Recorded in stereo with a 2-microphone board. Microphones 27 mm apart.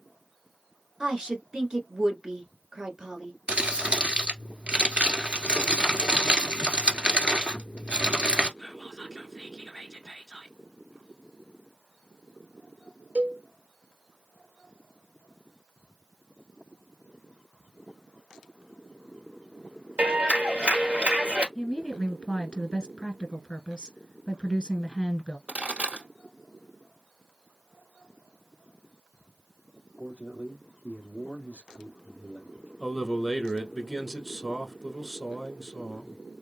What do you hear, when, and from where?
1.0 s a woman speaking: 30° right (ahead or behind), 1.2 m
3.5 s crumpling: 45° right (ahead or behind), 1.3 m
8.6 s whispering: centre (ahead or behind), 1.2 m
13.2 s a cowbell: 60° right (ahead or behind), 1.1 m
20.0 s a clap: 50° right (ahead or behind), 1.8 m
21.6 s a woman speaking: 30° left (ahead or behind), 1.2 m
25.5 s a pop: 60° right (ahead or behind), 3 m
30.0 s a man speaking: 65° right (ahead or behind), 2.5 m
32.8 s a man speaking: centre (ahead or behind), 1.1 m